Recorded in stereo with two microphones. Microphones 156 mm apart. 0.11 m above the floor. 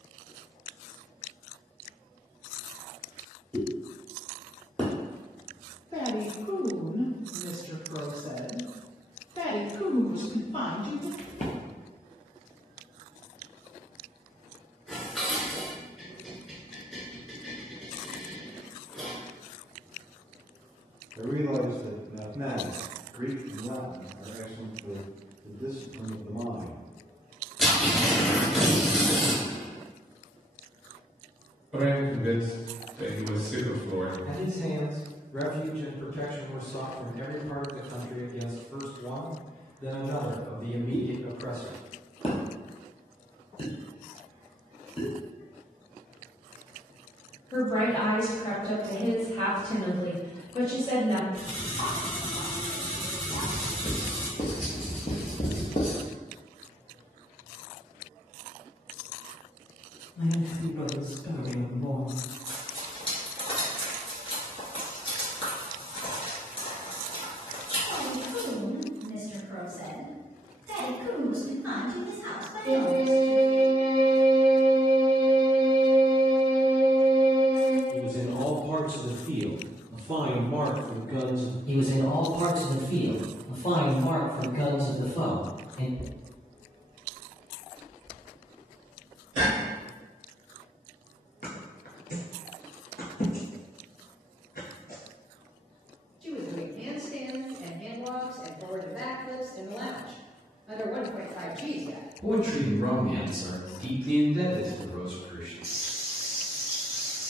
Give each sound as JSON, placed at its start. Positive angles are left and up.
{"t": 3.5, "sound": "a pop", "side_deg": 10, "distance_m": 1.1}
{"t": 5.9, "sound": "a woman speaking", "side_deg": 30, "distance_m": 1.6}
{"t": 11.2, "sound": "a crack", "side_deg": 50, "distance_m": 0.7}
{"t": 14.9, "sound": "dishes clattering", "side_deg": 0, "distance_m": 1.0}
{"t": 21.1, "sound": "a man speaking", "side_deg": -20, "distance_m": 1.4}
{"t": 27.6, "sound": "tearing paper", "side_deg": 0, "distance_m": 1.3}
{"t": 31.7, "sound": "a man speaking", "side_deg": -5, "distance_m": 1.1}
{"t": 34.2, "sound": "a man speaking", "side_deg": 10, "distance_m": 1.3}
{"t": 40.9, "sound": "a pop", "side_deg": 35, "distance_m": 0.9}
{"t": 47.5, "sound": "a woman speaking", "side_deg": 40, "distance_m": 1.9}
{"t": 51.3, "sound": "cutlery clinking", "side_deg": 40, "distance_m": 1.8}
{"t": 53.3, "sound": "writing", "side_deg": 50, "distance_m": 0.7}
{"t": 60.1, "sound": "a man speaking", "side_deg": 10, "distance_m": 1.8}
{"t": 62.5, "sound": "frying", "side_deg": 35, "distance_m": 1.2}
{"t": 67.9, "sound": "a woman speaking", "side_deg": -15, "distance_m": 1.3}
{"t": 72.7, "sound": "a violin", "side_deg": -35, "distance_m": 0.6}
{"t": 77.9, "sound": "a man speaking", "side_deg": -15, "distance_m": 1.5}
{"t": 81.7, "sound": "a man speaking", "side_deg": 50, "distance_m": 1.6}
{"t": 86.0, "sound": "knocking", "side_deg": 50, "distance_m": 1.3}
{"t": 91.4, "sound": "a thud", "side_deg": 75, "distance_m": 1.0}
{"t": 96.2, "sound": "a woman speaking", "side_deg": 0, "distance_m": 1.5}
{"t": 102.2, "sound": "a man speaking", "side_deg": -5, "distance_m": 1.8}
{"t": 105.6, "sound": "frying", "side_deg": -15, "distance_m": 1.3}